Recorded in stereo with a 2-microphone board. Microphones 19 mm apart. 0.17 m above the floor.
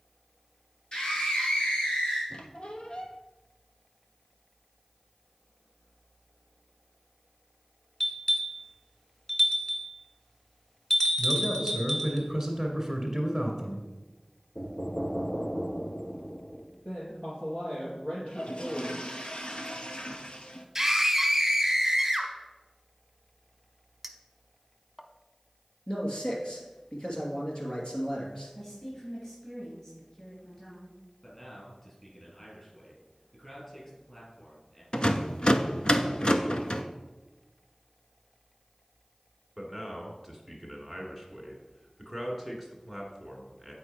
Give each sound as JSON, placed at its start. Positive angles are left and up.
{"t": 0.9, "sound": "a scream", "side_deg": 40, "distance_m": 1.9}
{"t": 2.3, "sound": "a squeak", "side_deg": 55, "distance_m": 1.1}
{"t": 8.0, "sound": "a bell", "side_deg": 30, "distance_m": 1.8}
{"t": 11.2, "sound": "a man speaking", "side_deg": -15, "distance_m": 1.8}
{"t": 14.6, "sound": "knocking", "side_deg": 65, "distance_m": 2.5}
{"t": 16.9, "sound": "a woman speaking", "side_deg": 65, "distance_m": 3.0}
{"t": 18.3, "sound": "a toilet flushing", "side_deg": 55, "distance_m": 0.9}
{"t": 20.8, "sound": "a scream", "side_deg": -20, "distance_m": 1.0}
{"t": 24.0, "sound": "a clink", "side_deg": 0, "distance_m": 0.8}
{"t": 25.9, "sound": "a man speaking", "side_deg": 50, "distance_m": 2.5}
{"t": 28.6, "sound": "a woman speaking", "side_deg": 25, "distance_m": 3.5}
{"t": 31.2, "sound": "a man speaking", "side_deg": 25, "distance_m": 4.5}
{"t": 34.9, "sound": "a rattle", "side_deg": 50, "distance_m": 0.7}
{"t": 39.6, "sound": "a man speaking", "side_deg": 10, "distance_m": 2.0}